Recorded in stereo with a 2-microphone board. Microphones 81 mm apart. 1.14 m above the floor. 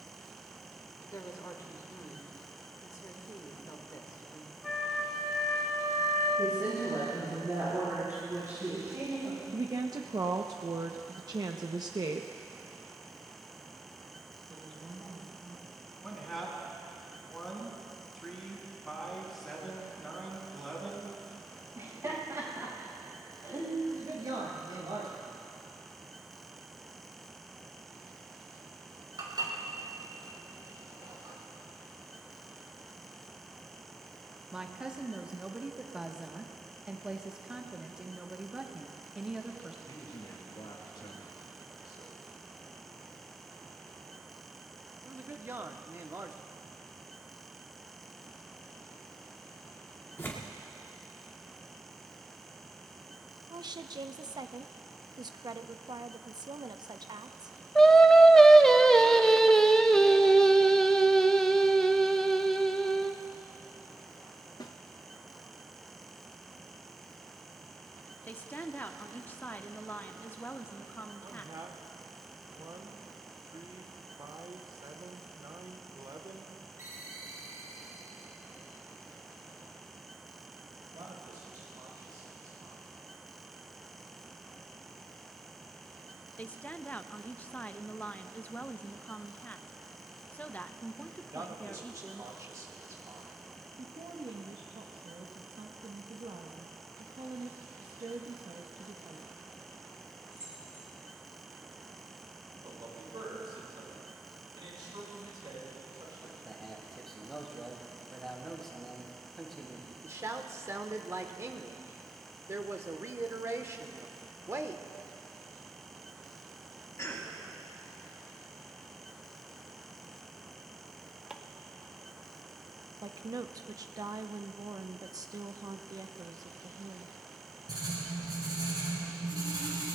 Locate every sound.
1.1 s a woman speaking: 45° left (ahead or behind), 1.7 m
4.6 s a flute: centre (ahead or behind), 6 m
6.4 s a woman speaking: 40° right (ahead or behind), 7 m
9.5 s a woman speaking: 50° right (ahead or behind), 0.6 m
14.5 s a woman speaking: 10° left (ahead or behind), 3.5 m
16.0 s a man speaking: centre (ahead or behind), 6 m
21.8 s laughter: 35° right (ahead or behind), 5 m
23.9 s a man speaking: 55° right (ahead or behind), 6 m
29.2 s dishes clattering: 60° right (ahead or behind), 3.5 m
34.5 s a woman speaking: 10° right (ahead or behind), 1.1 m
39.9 s a man speaking: 75° left (ahead or behind), 2 m
45.0 s a man speaking: 30° right (ahead or behind), 0.8 m
50.2 s tearing paper: 25° left (ahead or behind), 2 m
53.5 s a woman speaking: 60° right (ahead or behind), 0.6 m
57.8 s singing: 5° left (ahead or behind), 0.6 m
64.6 s a snare drum: 55° left (ahead or behind), 0.8 m
68.3 s a woman speaking: 20° left (ahead or behind), 0.8 m
71.2 s a man speaking: 55° right (ahead or behind), 1.0 m
76.8 s a ringtone: 35° right (ahead or behind), 7.5 m
80.8 s a man speaking: 65° right (ahead or behind), 4 m
86.4 s a woman speaking: 15° left (ahead or behind), 0.5 m
91.2 s a man speaking: 45° right (ahead or behind), 2 m
93.8 s a woman speaking: 85° right, 1.1 m
100.3 s keys jangling: 35° right (ahead or behind), 4.5 m
102.6 s a man speaking: 65° right (ahead or behind), 5 m
106.5 s a man speaking: 5° left (ahead or behind), 2.5 m
110.0 s a woman speaking: 35° right (ahead or behind), 1.1 m
117.0 s a cough: 30° left (ahead or behind), 5 m
121.3 s chopping: 10° right (ahead or behind), 1.1 m
123.0 s a woman speaking: 45° right (ahead or behind), 0.6 m
127.7 s writing: 55° right (ahead or behind), 6 m